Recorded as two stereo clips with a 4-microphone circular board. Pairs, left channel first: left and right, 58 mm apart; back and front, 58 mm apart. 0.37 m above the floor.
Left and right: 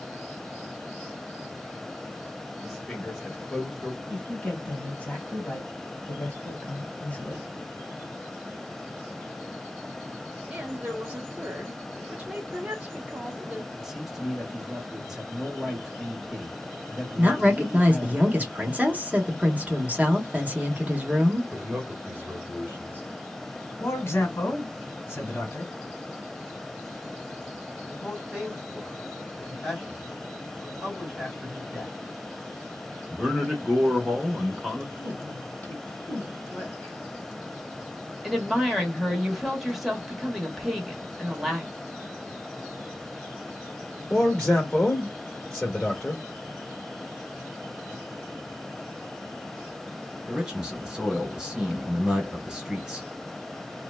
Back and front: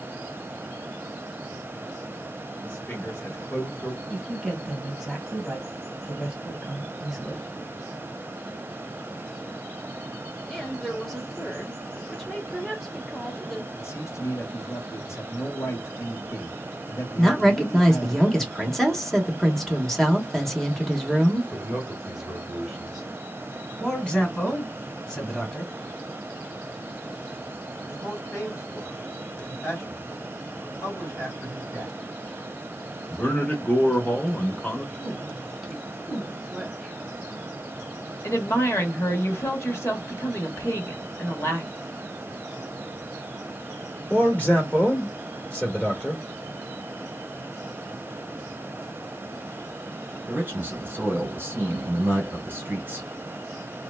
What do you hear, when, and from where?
2.6 s a man speaking: 175° left, 1.1 m
4.1 s a man speaking: 70° left, 1.1 m
10.5 s a woman speaking: 105° right, 0.8 m
13.8 s a man speaking: 170° right, 1.1 m
17.2 s a woman speaking: 105° right, 0.9 m
21.5 s a man speaking: 75° right, 1.3 m
23.8 s a man speaking: 105° left, 1.5 m
27.9 s a man speaking: 165° right, 1.8 m
33.1 s a man speaking: 150° right, 0.8 m
35.0 s a woman speaking: 85° left, 1.1 m
38.2 s a woman speaking: 175° right, 1.1 m
44.1 s a man speaking: 145° left, 1.3 m
50.3 s a man speaking: 20° right, 1.6 m